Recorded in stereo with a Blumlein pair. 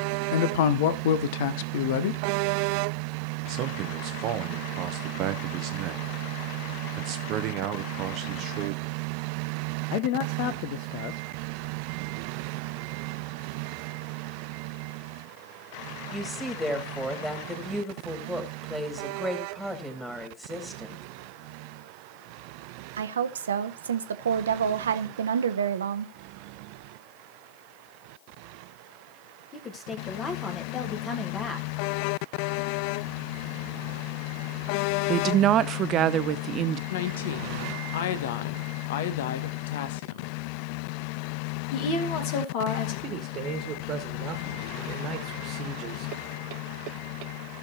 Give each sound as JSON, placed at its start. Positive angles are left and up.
{"t": 0.3, "sound": "a man speaking", "azimuth_deg": 50, "distance_m": 0.8}
{"t": 3.5, "sound": "a man speaking", "azimuth_deg": -40, "distance_m": 0.6}
{"t": 9.9, "sound": "a man speaking", "azimuth_deg": 45, "distance_m": 0.7}
{"t": 16.1, "sound": "a woman speaking", "azimuth_deg": 0, "distance_m": 2.0}
{"t": 23.0, "sound": "a woman speaking", "azimuth_deg": -65, "distance_m": 0.8}
{"t": 29.5, "sound": "a woman speaking", "azimuth_deg": 25, "distance_m": 1.3}
{"t": 35.1, "sound": "a woman speaking", "azimuth_deg": -30, "distance_m": 0.6}
{"t": 36.9, "sound": "a woman speaking", "azimuth_deg": 55, "distance_m": 1.0}
{"t": 41.7, "sound": "a woman speaking", "azimuth_deg": 45, "distance_m": 2.0}
{"t": 43.0, "sound": "a man speaking", "azimuth_deg": -30, "distance_m": 1.4}